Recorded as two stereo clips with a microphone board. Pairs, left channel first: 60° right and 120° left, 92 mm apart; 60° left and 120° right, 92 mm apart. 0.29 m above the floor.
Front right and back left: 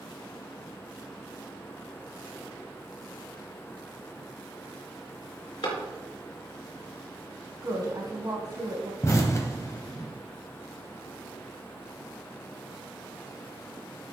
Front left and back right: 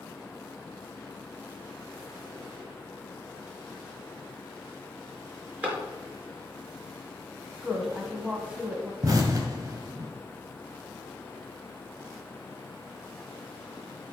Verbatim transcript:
Good, I can walk through it.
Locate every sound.
5.6 s a clap: 45° right, 3.5 m
7.6 s a woman speaking: 160° left, 2 m
9.0 s an explosion: 100° right, 1.5 m